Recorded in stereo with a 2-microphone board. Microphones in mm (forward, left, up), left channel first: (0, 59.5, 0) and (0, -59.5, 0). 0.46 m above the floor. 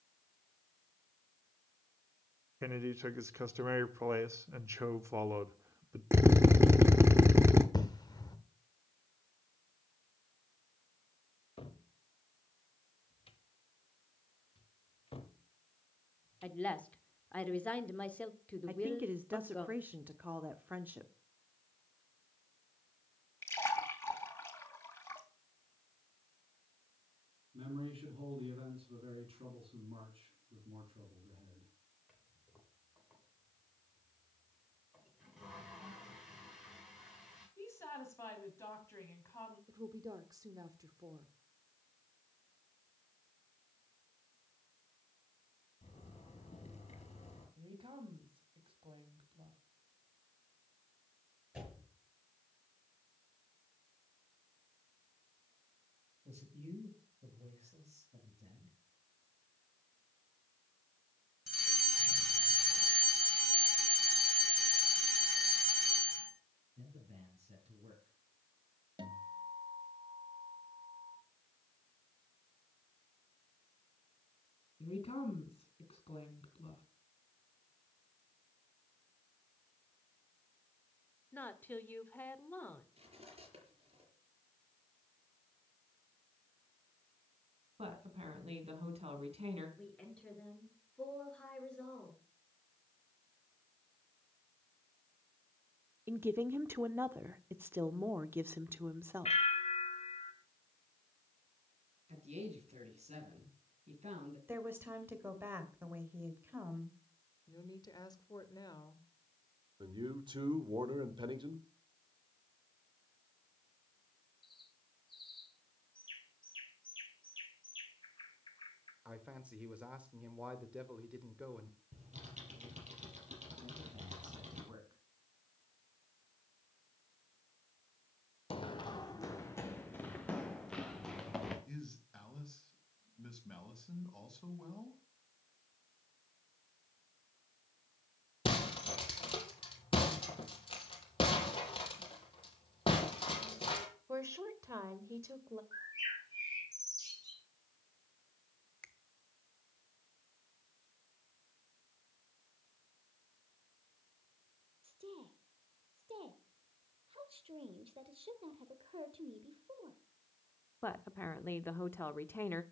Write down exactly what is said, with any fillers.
Kennedy took his customary place, and Cho followed. But At last, I resigned myself to the I will think it is desecration to call that friendship. Memory should hold the events of a very troublesome march with more troubles ahead. Be satisfied with doctoring and coddling. It will be dark soon after four. Here he comes, exclaimed Fluff. Was it you, the voices of the dead? Then the band set to work. Here he comes, exclaimed Fluff. Not till you've had lunch. But apparently the hotel retainer. We enter them full of high resolve. In giving him to another, it still more gives him to himself. At the age of thirty-seven, he found there was time to go back the way he had come. No need to ask for it now. And you too, Warner and Pennington? I fancy he was asking him why the devil he didn't go and... Is Alice, Miss Mallison, also well? For a short time, he took... Stay, stay. How strange that it should not have occurred to me before. But apparently the hotel retainer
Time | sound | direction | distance
2.6 | a man speaking | 25° right (ahead or behind) | 0.8 m
6.1 | a drill | 20° right (ahead or behind) | 0.9 m
7.7 | an explosion | 35° left (ahead or behind) | 1.2 m
11.6 | a cupboard door | 50° left (ahead or behind) | 1.0 m
16.4 | a woman speaking | 10° left (ahead or behind) | 1.0 m
18.7 | a woman speaking | 15° right (ahead or behind) | 0.8 m
23.4 | a splash | 20° left (ahead or behind) | 2 m
27.5 | a man speaking | 50° right (ahead or behind) | 4.5 m
32.1 | a toilet flushing | centre (ahead or behind) | 8.5 m
37.6 | a woman speaking | 25° left (ahead or behind) | 4 m
39.7 | a woman speaking | 30° right (ahead or behind) | 1.0 m
45.8 | a zipper | 65° left (ahead or behind) | 3.5 m
47.6 | a woman speaking | 50° right (ahead or behind) | 3 m
51.5 | a door slam | 5° right (ahead or behind) | 7.5 m
56.2 | a man speaking | 65° right (ahead or behind) | 7.5 m
61.5 | a fire alarm | centre (ahead or behind) | 4.5 m
66.8 | a man speaking | 60° right (ahead or behind) | 6 m
69.0 | a guitar | 40° right (ahead or behind) | 1.5 m
74.8 | a woman speaking | 55° left (ahead or behind) | 5 m
81.3 | a woman speaking | 15° left (ahead or behind) | 1.5 m
83.0 | cutlery clinking | 55° right (ahead or behind) | 4.5 m
87.8 | a woman speaking | 60° right (ahead or behind) | 4 m
89.8 | a woman speaking | 10° left (ahead or behind) | 7.5 m
96.1 | a woman speaking | 20° right (ahead or behind) | 0.7 m
99.2 | a bell | 65° left (ahead or behind) | 2.5 m
102.1 | a man speaking | 70° right (ahead or behind) | 6 m
104.5 | a woman speaking | 20° right (ahead or behind) | 2.5 m
107.5 | a woman speaking | 35° left (ahead or behind) | 1.5 m
109.8 | a man speaking | 40° right (ahead or behind) | 1.3 m
114.4 | a bird | 45° left (ahead or behind) | 1.2 m
119.0 | a man speaking | 10° right (ahead or behind) | 1.2 m
121.9 | typing on a keyboard | 85° right | 4.5 m
123.6 | a man speaking | 35° right (ahead or behind) | 3.5 m
128.5 | running footsteps | 50° left (ahead or behind) | 1.0 m
131.7 | a man speaking | 5° left (ahead or behind) | 2 m
138.4 | breaking glass | 45° left (ahead or behind) | 3 m
144.1 | a woman speaking | 25° right (ahead or behind) | 1.5 m
145.7 | a bird | 35° right (ahead or behind) | 3.5 m
148.8 | a finger snap | 10° left (ahead or behind) | 1.0 m
154.8 | a woman speaking | 50° right (ahead or behind) | 1.3 m
160.8 | a woman speaking | 20° left (ahead or behind) | 0.7 m